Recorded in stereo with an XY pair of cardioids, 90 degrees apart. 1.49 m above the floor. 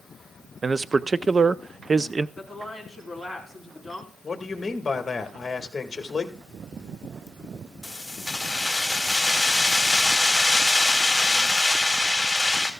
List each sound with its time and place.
0.6 s a man speaking: 35° right, 0.5 m
2.4 s a woman speaking: 5° right, 4 m
4.2 s a man speaking: 30° left, 1.9 m
7.8 s keys jangling: 5° left, 1.9 m